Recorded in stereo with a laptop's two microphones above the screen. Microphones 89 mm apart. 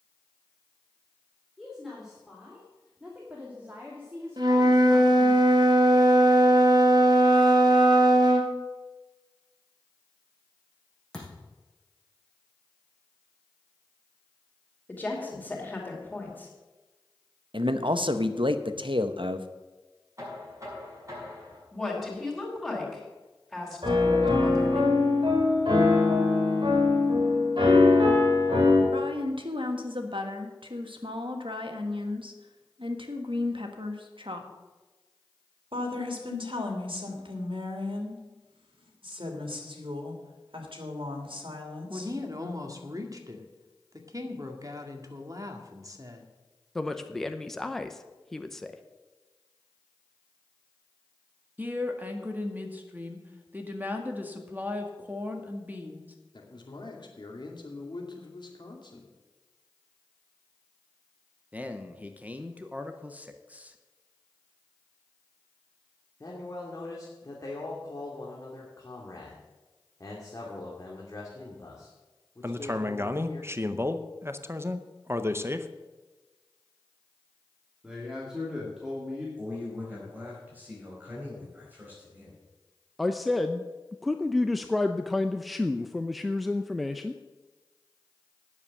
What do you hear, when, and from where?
1.6 s a woman speaking: centre (ahead or behind), 3.5 m; by 5.4 s 50° right (ahead or behind), 1.5 m
4.4 s a flute: 50° right (ahead or behind), 2 m
11.1 s a thud: 5° left (ahead or behind), 5 m
14.9 s a woman speaking: 20° left (ahead or behind), 2.5 m
17.5 s a man speaking: 65° right (ahead or behind), 0.8 m
20.2 s knocking: 35° right (ahead or behind), 6 m
21.7 s a woman speaking: centre (ahead or behind), 2.5 m
23.8 s a piano: 60° right (ahead or behind), 4.5 m
28.9 s a woman speaking: 70° right (ahead or behind), 1.4 m
35.7 s a woman speaking: 75° right (ahead or behind), 2.5 m
41.9 s a woman speaking: 40° right (ahead or behind), 1.9 m
46.8 s a woman speaking: 5° left (ahead or behind), 0.8 m
51.6 s a woman speaking: 20° right (ahead or behind), 1.9 m
56.3 s a man speaking: 55° left (ahead or behind), 2.5 m
61.5 s a man speaking: 15° right (ahead or behind), 0.9 m
66.2 s a man speaking: 40° left (ahead or behind), 2.5 m
72.4 s a man speaking: 30° right (ahead or behind), 0.6 m
77.8 s a man speaking: 10° right (ahead or behind), 3 m
79.4 s a man speaking: 20° right (ahead or behind), 4.5 m
83.0 s a man speaking: centre (ahead or behind), 0.6 m